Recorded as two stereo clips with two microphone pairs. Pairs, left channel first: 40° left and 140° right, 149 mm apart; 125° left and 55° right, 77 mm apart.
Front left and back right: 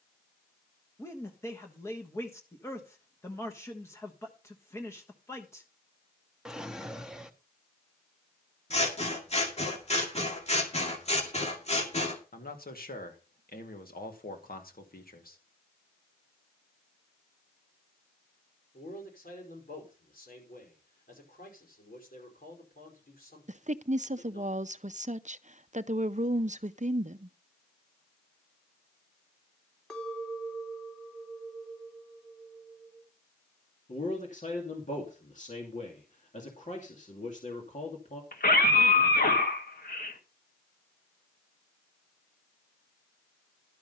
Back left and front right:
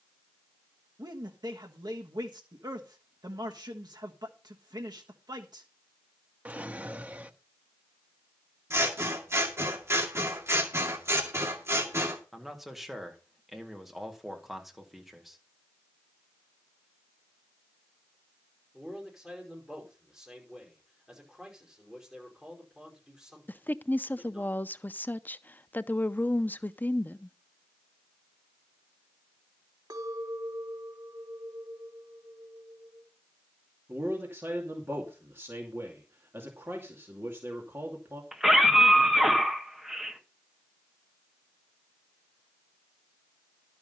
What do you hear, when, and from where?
1.0 s a man speaking: 30° right, 1.3 m
6.5 s a drawer: 65° right, 0.9 m
8.7 s scissors: 5° right, 2.0 m
12.3 s a man speaking: 35° left, 2.0 m
18.7 s a man speaking: 30° left, 5.5 m
23.5 s a woman speaking: 170° right, 0.5 m
29.9 s a clink: 45° right, 2 m
33.9 s a man speaking: 5° left, 2.5 m
38.3 s a scream: 35° left, 1.9 m